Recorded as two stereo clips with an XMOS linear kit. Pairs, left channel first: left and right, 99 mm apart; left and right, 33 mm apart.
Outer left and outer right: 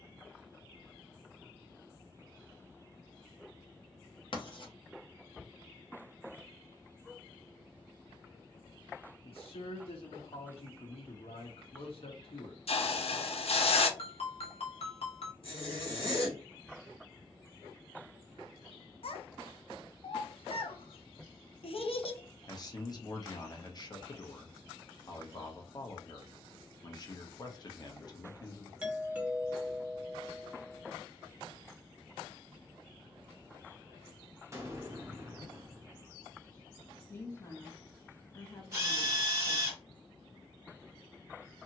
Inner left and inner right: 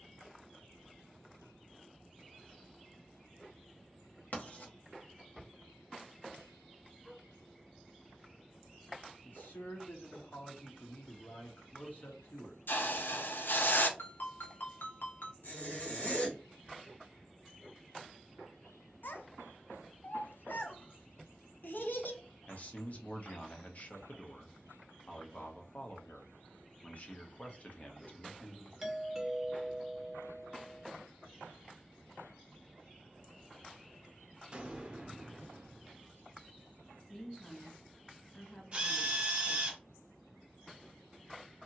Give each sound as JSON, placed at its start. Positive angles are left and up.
{"t": 4.3, "sound": "writing", "side_deg": 55, "distance_m": 0.9}
{"t": 9.2, "sound": "a man speaking", "side_deg": 75, "distance_m": 1.1}
{"t": 12.7, "sound": "a hiss", "side_deg": 85, "distance_m": 0.5}
{"t": 14.0, "sound": "a ringtone", "side_deg": 80, "distance_m": 0.9}
{"t": 15.4, "sound": "a zipper", "side_deg": 65, "distance_m": 1.4}
{"t": 19.0, "sound": "a child speaking", "side_deg": 70, "distance_m": 0.6}
{"t": 22.5, "sound": "a man speaking", "side_deg": 40, "distance_m": 0.7}
{"t": 28.8, "sound": "a doorbell", "side_deg": -10, "distance_m": 0.8}
{"t": 34.5, "sound": "an explosion", "side_deg": -30, "distance_m": 0.7}
{"t": 37.1, "sound": "a woman speaking", "side_deg": 25, "distance_m": 1.1}
{"t": 38.7, "sound": "a drill", "side_deg": -30, "distance_m": 1.2}